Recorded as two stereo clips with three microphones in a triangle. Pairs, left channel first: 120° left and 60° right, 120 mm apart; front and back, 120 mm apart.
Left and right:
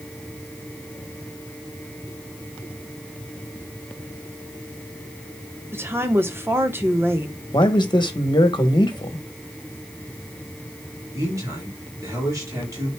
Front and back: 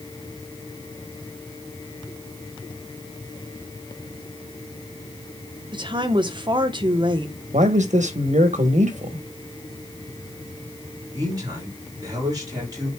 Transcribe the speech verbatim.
The time was far too late. Why was this miracle needful? Meantime, the hellish tattoo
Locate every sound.
5.7 s a woman speaking: 130° right, 1.2 m
7.5 s a man speaking: 170° left, 1.4 m
11.1 s a man speaking: 120° right, 4.5 m